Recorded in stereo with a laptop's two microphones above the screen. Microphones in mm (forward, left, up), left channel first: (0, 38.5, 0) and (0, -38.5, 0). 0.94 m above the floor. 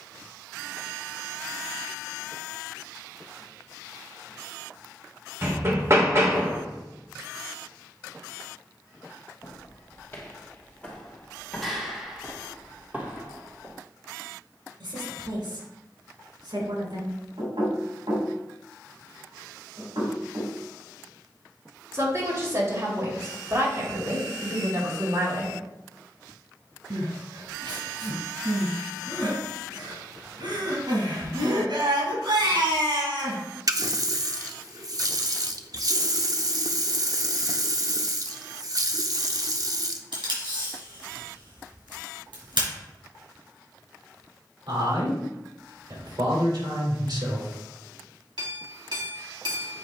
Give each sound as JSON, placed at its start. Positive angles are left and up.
{"t": 5.4, "sound": "hammering", "side_deg": -40, "distance_m": 1.2}
{"t": 9.4, "sound": "footsteps", "side_deg": 40, "distance_m": 2.0}
{"t": 14.8, "sound": "a woman speaking", "side_deg": -85, "distance_m": 3.0}
{"t": 17.4, "sound": "knocking", "side_deg": -80, "distance_m": 3.0}
{"t": 21.9, "sound": "a woman speaking", "side_deg": -40, "distance_m": 2.5}
{"t": 26.9, "sound": "crying", "side_deg": -80, "distance_m": 3.0}
{"t": 33.7, "sound": "a running tap", "side_deg": -50, "distance_m": 0.6}
{"t": 40.1, "sound": "tape being pulled", "side_deg": -85, "distance_m": 4.0}
{"t": 44.7, "sound": "a man speaking", "side_deg": -70, "distance_m": 3.0}
{"t": 48.4, "sound": "a clink", "side_deg": -70, "distance_m": 1.6}